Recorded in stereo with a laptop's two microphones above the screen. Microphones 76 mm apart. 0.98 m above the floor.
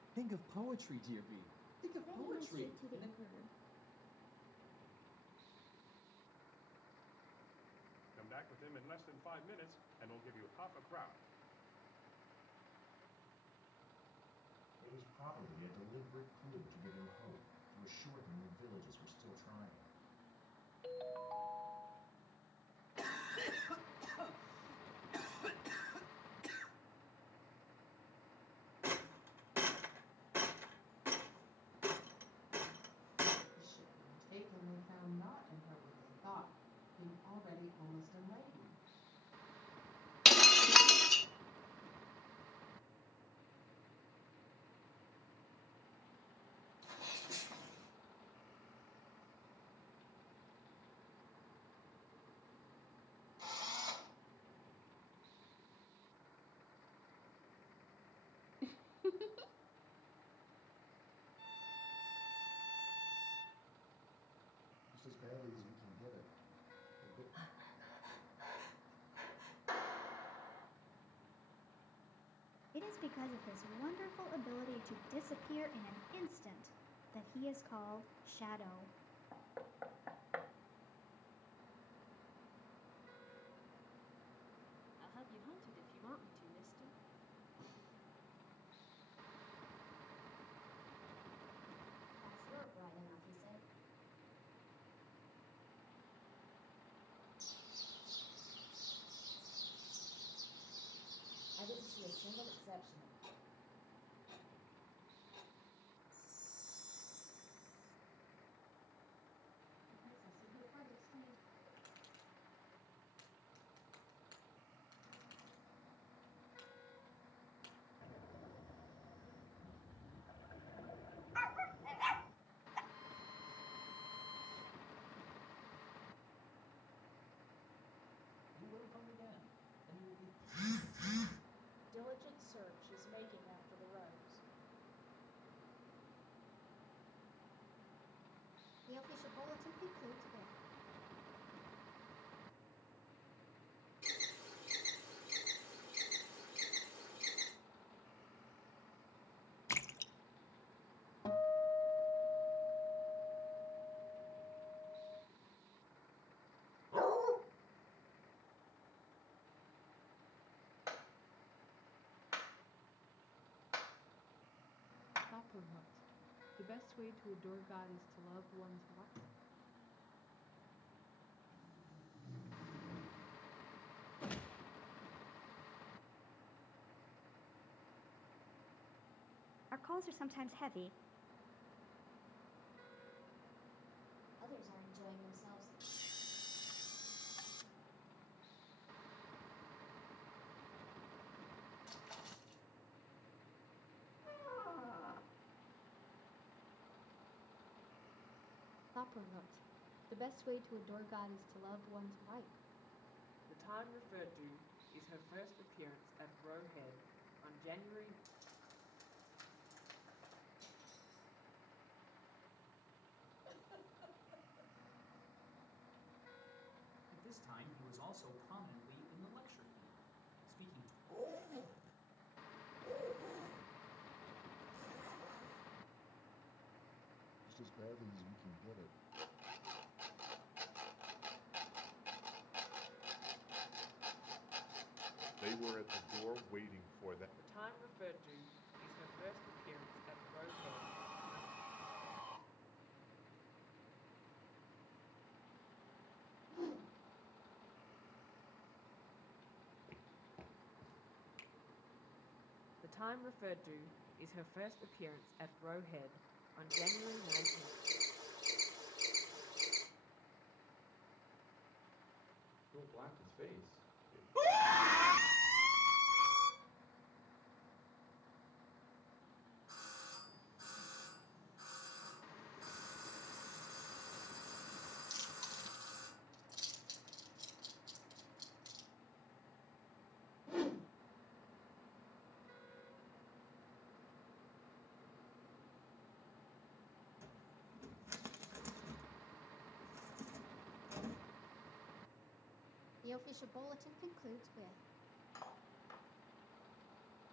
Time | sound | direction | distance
0.2 | a man speaking | 40° right (ahead or behind) | 0.6 m
2.1 | a woman speaking | 25° left (ahead or behind) | 1.0 m
8.2 | a man speaking | 40° left (ahead or behind) | 1.2 m
14.8 | a man speaking | 80° right | 5 m
20.8 | a ringtone | 15° right (ahead or behind) | 1.7 m
23.0 | a cough | 5° right (ahead or behind) | 1.9 m
28.8 | a rattle | 30° right (ahead or behind) | 1.0 m
33.6 | a woman speaking | 75° right (ahead or behind) | 7 m
40.2 | breaking glass | 5° left (ahead or behind) | 1.1 m
46.8 | a sneeze | 50° right (ahead or behind) | 2.5 m
53.4 | a drill | 90° right | 4 m
58.6 | a giggle | 25° right (ahead or behind) | 1.3 m
61.4 | a violin | 80° right | 4 m
64.9 | a man speaking | 75° right (ahead or behind) | 4 m
67.3 | breathing | 45° right (ahead or behind) | 5 m
69.7 | a clap | 40° right (ahead or behind) | 3 m
72.7 | a woman speaking | 30° left (ahead or behind) | 0.9 m
79.3 | knocking | 20° right (ahead or behind) | 0.6 m
85.0 | a woman speaking | 5° left (ahead or behind) | 1.8 m
87.6 | a snare drum | 65° right (ahead or behind) | 7 m
92.2 | a woman speaking | 40° right (ahead or behind) | 4 m
97.4 | a bird | 65° right (ahead or behind) | 8.5 m
101.6 | a woman speaking | 75° right (ahead or behind) | 3.5 m
103.2 | ticking | 75° right (ahead or behind) | 7 m
106.1 | a chime | 15° right (ahead or behind) | 0.7 m
109.9 | a woman speaking | 55° right (ahead or behind) | 7 m
111.8 | tapping | 80° right | 5 m
118.0 | breathing | 85° left | 0.6 m
121.3 | a dog barking | centre (ahead or behind) | 1.1 m
122.9 | a violin | 85° right | 6 m
128.5 | a man speaking | 70° right (ahead or behind) | 5 m
130.4 | a phone buzzing | 50° right (ahead or behind) | 1.4 m
131.9 | a woman speaking | 65° right (ahead or behind) | 3 m
138.9 | a woman speaking | 40° right (ahead or behind) | 1.1 m
144.0 | an alarm | 30° right (ahead or behind) | 3 m
149.7 | a splash | 40° left (ahead or behind) | 0.6 m
151.2 | a guitar | 65° left (ahead or behind) | 1.0 m
156.9 | a dog barking | 70° right (ahead or behind) | 3.5 m
160.9 | a clap | 45° right (ahead or behind) | 3.5 m
165.3 | a woman speaking | 10° left (ahead or behind) | 0.7 m
169.2 | a thud | 85° right | 5 m
171.5 | tape being pulled | 85° right | 7 m
174.2 | a whoosh | 20° left (ahead or behind) | 0.6 m
179.7 | a woman speaking | 20° right (ahead or behind) | 0.8 m
184.4 | a woman speaking | 65° right (ahead or behind) | 4 m
185.8 | a camera shutter | 85° left | 0.7 m
191.9 | a splash | 10° right (ahead or behind) | 2.5 m
194.2 | a squeak | 35° left (ahead or behind) | 0.8 m
198.9 | a woman speaking | 80° right | 1.0 m
203.5 | a woman speaking | 50° right (ahead or behind) | 2 m
208.2 | frying | 50° right (ahead or behind) | 3.5 m
210.6 | cutlery clinking | 60° right (ahead or behind) | 6 m
213.4 | a giggle | 70° right (ahead or behind) | 4 m
217.1 | a man speaking | 55° right (ahead or behind) | 3.5 m
221.1 | a zipper | 35° right (ahead or behind) | 0.6 m
227.5 | a man speaking | 65° left (ahead or behind) | 0.9 m
229.1 | an alarm clock | 25° right (ahead or behind) | 0.8 m
235.4 | a man speaking | 20° left (ahead or behind) | 1.0 m
237.4 | a woman speaking | 15° right (ahead or behind) | 2 m
240.5 | sawing | 20° right (ahead or behind) | 2.5 m
246.5 | a whoosh | 65° right (ahead or behind) | 6 m
249.9 | footsteps | 35° right (ahead or behind) | 1.1 m
251.4 | a finger snap | 55° left (ahead or behind) | 1.2 m
252.8 | a woman speaking | 35° right (ahead or behind) | 0.7 m
256.7 | an alarm | 75° right (ahead or behind) | 4 m
262.7 | a man speaking | 20° right (ahead or behind) | 2.5 m
264.4 | a scream | 40° right (ahead or behind) | 2 m
269.7 | a doorbell | 50° right (ahead or behind) | 7 m
275.1 | chewing | 75° right (ahead or behind) | 2.5 m
280.5 | a whoosh | 15° right (ahead or behind) | 1.9 m
287.2 | a cupboard door | 35° right (ahead or behind) | 1.2 m
293.0 | a woman speaking | 55° right (ahead or behind) | 1.0 m
295.4 | cutlery clinking | 45° left (ahead or behind) | 1.4 m